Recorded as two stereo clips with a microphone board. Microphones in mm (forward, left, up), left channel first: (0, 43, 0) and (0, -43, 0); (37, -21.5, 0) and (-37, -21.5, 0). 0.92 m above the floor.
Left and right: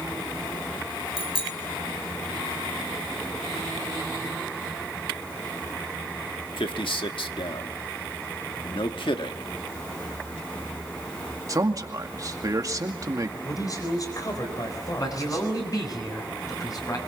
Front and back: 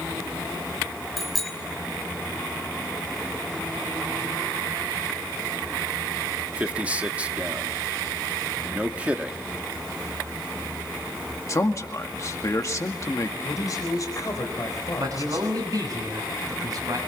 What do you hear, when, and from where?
1.2 s a bicycle bell: 90° left, 4 m
6.6 s a man speaking: 105° left, 1.4 m
11.5 s a man speaking: 45° right, 2 m
13.4 s a man speaking: 40° left, 4 m
15.0 s a man speaking: 135° left, 6 m